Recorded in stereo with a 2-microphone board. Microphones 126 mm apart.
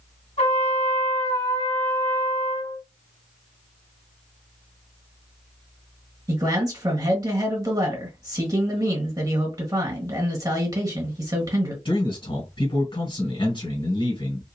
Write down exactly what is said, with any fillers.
He glanced from head to head of the letter, seeking the means that he hoped to find, and the salutation he so tenderly... During this talk, people were constantly entering and leaving.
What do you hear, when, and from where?
0.4 s a trumpet: 55° left (ahead or behind), 2.0 m
6.3 s a man speaking: 30° right (ahead or behind), 1.5 m
11.8 s a man speaking: 45° left (ahead or behind), 2 m